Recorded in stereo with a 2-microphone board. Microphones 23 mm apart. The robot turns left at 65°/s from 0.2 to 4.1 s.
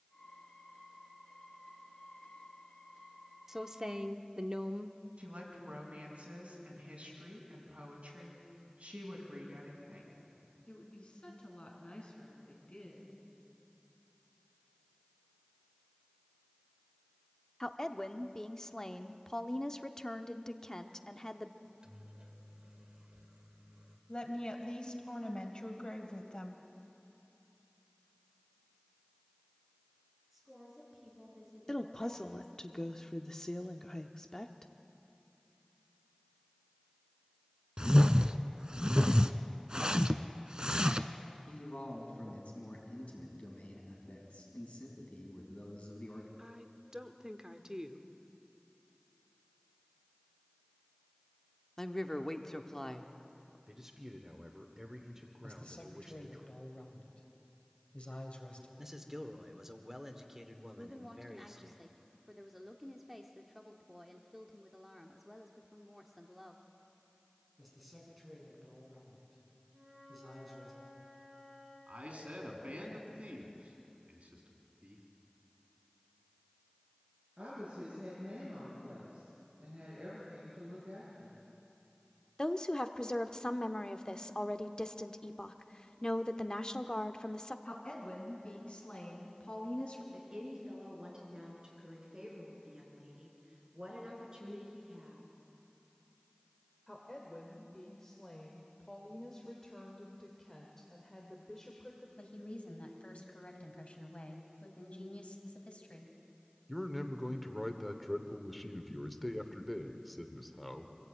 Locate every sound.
3.5 s a woman speaking: 35° right, 0.9 m; by 5.0 s 75° right, 0.9 m
5.2 s a woman speaking: 75° right (ahead or behind), 5 m
10.7 s a woman speaking: 55° left (ahead or behind), 4 m
17.6 s a woman speaking: 25° left (ahead or behind), 0.8 m
21.6 s a microwave: 40° right (ahead or behind), 1.5 m
24.1 s a woman speaking: 45° left (ahead or behind), 2.5 m
30.3 s a woman speaking: centre (ahead or behind), 5.5 m
31.7 s a woman speaking: 25° left (ahead or behind), 0.7 m
37.8 s a whoosh: 40° right (ahead or behind), 0.7 m
41.5 s a man speaking: 75° left (ahead or behind), 4.5 m
46.4 s a woman speaking: 30° right (ahead or behind), 1.0 m
51.8 s a man speaking: 20° left (ahead or behind), 1.0 m
53.7 s a man speaking: 25° right (ahead or behind), 1.4 m
55.4 s a man speaking: 60° left (ahead or behind), 3 m
58.8 s a man speaking: 20° right (ahead or behind), 1.5 m
60.8 s a woman speaking: 5° right (ahead or behind), 1.0 m
67.6 s a man speaking: 5° left (ahead or behind), 6 m
69.7 s a flute: 30° right (ahead or behind), 6 m
71.9 s a man speaking: 80° right, 3.5 m
77.4 s a woman speaking: 70° right (ahead or behind), 7 m
82.4 s a woman speaking: 35° left (ahead or behind), 0.9 m
87.7 s a woman speaking: 60° left (ahead or behind), 4.5 m
90.1 s a woman speaking: 30° right (ahead or behind), 5.5 m
96.9 s a woman speaking: 25° left (ahead or behind), 1.9 m
102.2 s a woman speaking: 70° left (ahead or behind), 3 m
106.7 s a man speaking: centre (ahead or behind), 1.4 m